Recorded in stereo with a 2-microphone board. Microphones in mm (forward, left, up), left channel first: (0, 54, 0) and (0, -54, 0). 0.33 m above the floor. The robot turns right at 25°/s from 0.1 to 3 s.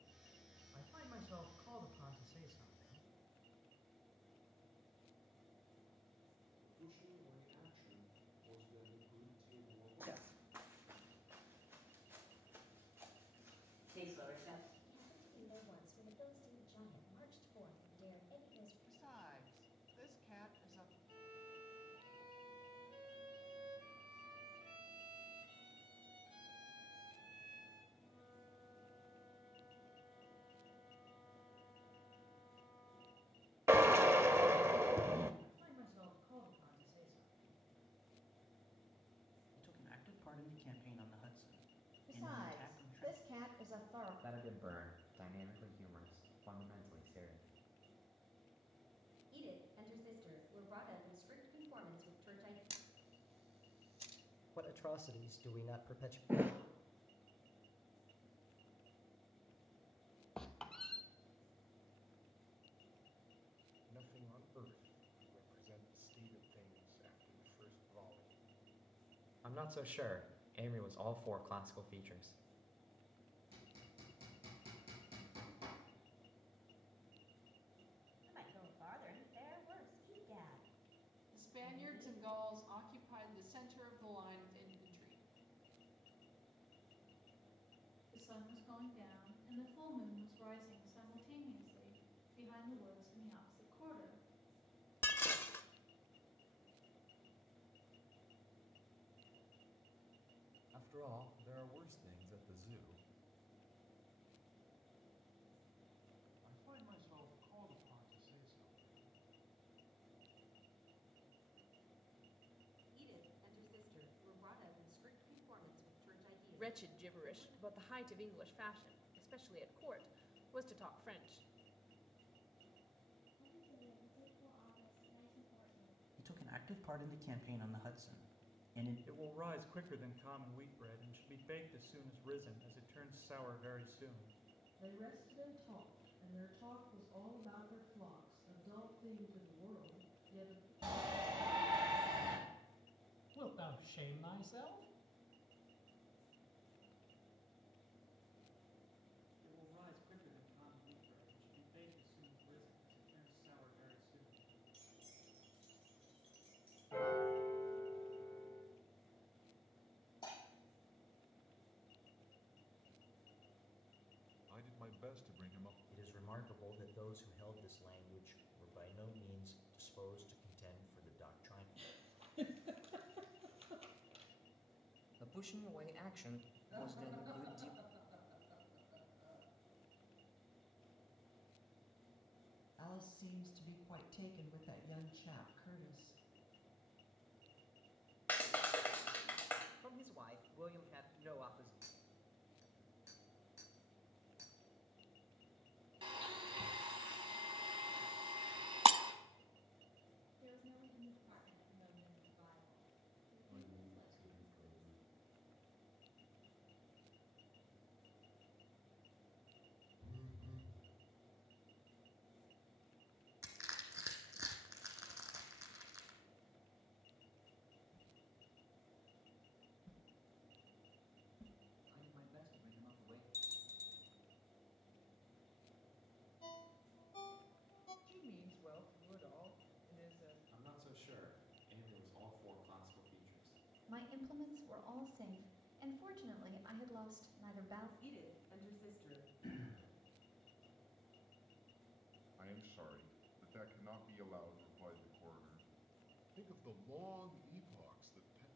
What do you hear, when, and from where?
0.7 s a man speaking: 45° right, 1.4 m; by 3.1 s 10° left, 1.4 m
6.6 s a man speaking: 70° right (ahead or behind), 6 m
10.0 s footsteps: 20° right (ahead or behind), 0.6 m; by 15.7 s 25° right (ahead or behind), 6 m
14.8 s a woman speaking: 40° left (ahead or behind), 1.4 m
18.9 s a woman speaking: centre (ahead or behind), 1.8 m
21.1 s a violin: 50° right (ahead or behind), 2 m
27.9 s a flute: 10° right (ahead or behind), 7.5 m
33.7 s a drill: 25° right (ahead or behind), 0.6 m
35.4 s a man speaking: 75° right (ahead or behind), 4 m
39.6 s a man speaking: 15° left (ahead or behind), 1.7 m
42.1 s a woman speaking: 45° right (ahead or behind), 1.2 m
44.2 s a man speaking: 20° right (ahead or behind), 1.2 m
49.3 s a woman speaking: 55° right (ahead or behind), 4 m
52.7 s a camera shutter: 75° right (ahead or behind), 0.7 m
54.6 s a man speaking: 25° left (ahead or behind), 0.9 m
56.3 s a thud: 20° right (ahead or behind), 0.9 m
60.4 s a squeak: 5° left (ahead or behind), 0.9 m
63.9 s a man speaking: 20° right (ahead or behind), 1.2 m
69.4 s a man speaking: 15° right (ahead or behind), 1.1 m
73.5 s hammering: 70° right (ahead or behind), 6.5 m
78.3 s a woman speaking: 25° right (ahead or behind), 1.9 m
81.3 s a woman speaking: 55° right (ahead or behind), 2.5 m
88.1 s a woman speaking: 5° right (ahead or behind), 8 m
95.0 s dishes clattering: 20° left (ahead or behind), 0.6 m
100.7 s a man speaking: 30° right (ahead or behind), 1.1 m
106.4 s a man speaking: 55° right (ahead or behind), 1.8 m
113.0 s a woman speaking: 50° right (ahead or behind), 2.5 m
116.6 s a woman speaking: 5° right (ahead or behind), 0.9 m
123.4 s a woman speaking: 50° left (ahead or behind), 6.5 m
126.2 s a man speaking: 35° right (ahead or behind), 1.6 m
129.1 s a man speaking: 20° right (ahead or behind), 0.9 m
134.8 s a woman speaking: 45° right (ahead or behind), 2.5 m
140.8 s a shout: 50° right (ahead or behind), 2.5 m
143.3 s a man speaking: 45° left (ahead or behind), 1.2 m
149.4 s a man speaking: 70° right (ahead or behind), 4.5 m
154.7 s keys jangling: 75° right (ahead or behind), 7 m
156.9 s a piano: 25° left (ahead or behind), 2.5 m
160.2 s breaking glass: 50° left (ahead or behind), 6.5 m
164.5 s a man speaking: 10° right (ahead or behind), 0.9 m
165.9 s a man speaking: 25° left (ahead or behind), 1.2 m
171.8 s a giggle: 80° right, 1.7 m
175.2 s a man speaking: 5° right (ahead or behind), 1.3 m
176.7 s laughter: 45° right (ahead or behind), 5.5 m
182.8 s a woman speaking: 50° left (ahead or behind), 2 m
188.3 s a clap: 20° left (ahead or behind), 1.4 m
189.8 s a man speaking: 20° right (ahead or behind), 0.8 m
191.8 s a clink: 30° right (ahead or behind), 1.6 m
196.0 s a blender: 55° right (ahead or behind), 1.6 m
198.8 s breaking glass: 75° right (ahead or behind), 0.6 m
200.4 s a woman speaking: 80° right, 4.5 m
203.5 s a man speaking: 40° right (ahead or behind), 2.5 m
210.0 s a phone buzzing: 60° right (ahead or behind), 3 m
213.4 s crushing: 30° right (ahead or behind), 2 m
217.9 s a whoosh: 15° right (ahead or behind), 1.7 m
221.9 s a man speaking: 60° right (ahead or behind), 4 m
223.3 s a bell: 30° right (ahead or behind), 1.4 m
226.4 s a ringtone: 55° left (ahead or behind), 0.6 m
228.1 s a woman speaking: 15° left (ahead or behind), 1.2 m
230.5 s a man speaking: 75° right (ahead or behind), 4.5 m
233.9 s a woman speaking: 45° right (ahead or behind), 1.9 m
238.0 s a woman speaking: 15° left (ahead or behind), 4 m
239.4 s throat clearing: 45° left (ahead or behind), 6 m
242.4 s a man speaking: 20° right (ahead or behind), 1.5 m
246.4 s a man speaking: 20° right (ahead or behind), 1.1 m